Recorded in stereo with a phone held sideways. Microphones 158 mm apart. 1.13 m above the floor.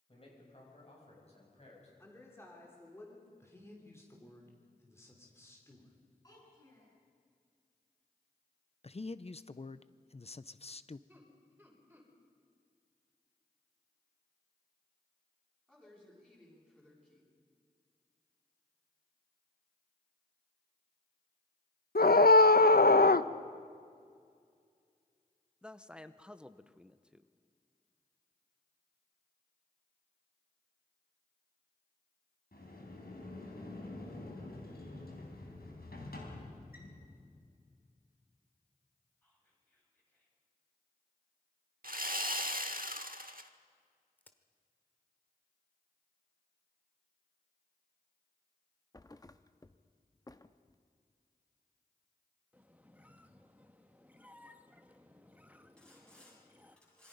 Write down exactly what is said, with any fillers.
We make the proper offerings and prayers. Under his eyes, the wood... But he had used the word in the sense of steward. But he had used the word in the sense of steward. Others are eating for their keep. Thus, I am puzzled between the two.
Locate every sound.
0.1 s a man speaking: 35° left (ahead or behind), 6 m; by 1.9 s 45° left (ahead or behind), 7.5 m
2.0 s a woman speaking: 15° left (ahead or behind), 3.5 m
3.4 s a man speaking: 15° left (ahead or behind), 3 m
6.2 s a child speaking: 25° left (ahead or behind), 9 m
8.8 s a man speaking: 40° left (ahead or behind), 0.5 m
11.1 s laughter: 10° right (ahead or behind), 5.5 m
15.7 s a woman speaking: 5° left (ahead or behind), 9 m
21.9 s a scream: 70° left (ahead or behind), 0.8 m
25.6 s a man speaking: 5° right (ahead or behind), 0.8 m
32.5 s a sliding door: 75° left (ahead or behind), 4 m
39.2 s whispering: 10° left (ahead or behind), 7.5 m
41.8 s sawing: 65° right (ahead or behind), 1.2 m
44.2 s a crack: 10° left (ahead or behind), 1.2 m
48.9 s a thud: 20° left (ahead or behind), 0.8 m
52.5 s a squeak: 10° right (ahead or behind), 1.0 m
55.8 s sawing: 5° left (ahead or behind), 7 m